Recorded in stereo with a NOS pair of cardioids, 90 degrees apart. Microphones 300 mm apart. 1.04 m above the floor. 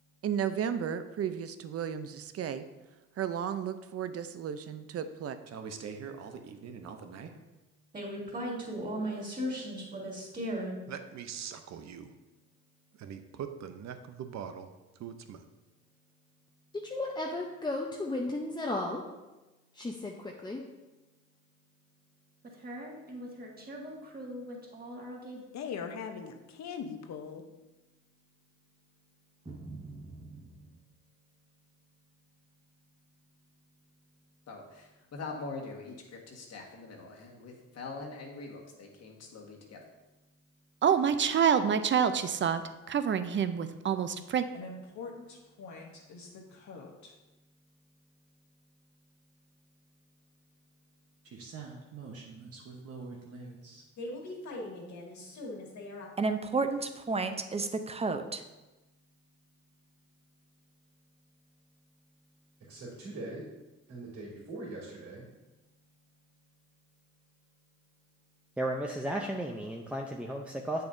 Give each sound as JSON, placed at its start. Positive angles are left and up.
{"t": 0.2, "sound": "a woman speaking", "azimuth_deg": -50, "distance_m": 0.6}
{"t": 5.5, "sound": "a man speaking", "azimuth_deg": -60, "distance_m": 0.9}
{"t": 7.9, "sound": "a woman speaking", "azimuth_deg": -25, "distance_m": 3.0}
{"t": 10.9, "sound": "a man speaking", "azimuth_deg": -65, "distance_m": 0.7}
{"t": 16.7, "sound": "a woman speaking", "azimuth_deg": 15, "distance_m": 0.7}
{"t": 22.4, "sound": "a woman speaking", "azimuth_deg": -30, "distance_m": 1.9}
{"t": 25.5, "sound": "a woman speaking", "azimuth_deg": 65, "distance_m": 0.9}
{"t": 29.4, "sound": "a thud", "azimuth_deg": -20, "distance_m": 3.0}
{"t": 34.5, "sound": "a man speaking", "azimuth_deg": 60, "distance_m": 1.6}
{"t": 40.8, "sound": "a woman speaking", "azimuth_deg": -40, "distance_m": 0.5}
{"t": 44.5, "sound": "a woman speaking", "azimuth_deg": 70, "distance_m": 1.0}
{"t": 51.2, "sound": "a woman speaking", "azimuth_deg": -55, "distance_m": 1.0}
{"t": 54.0, "sound": "a woman speaking", "azimuth_deg": 70, "distance_m": 2.0}
{"t": 56.2, "sound": "a woman speaking", "azimuth_deg": -20, "distance_m": 0.6}
{"t": 62.6, "sound": "a man speaking", "azimuth_deg": -70, "distance_m": 3.0}
{"t": 68.6, "sound": "a man speaking", "azimuth_deg": -5, "distance_m": 0.6}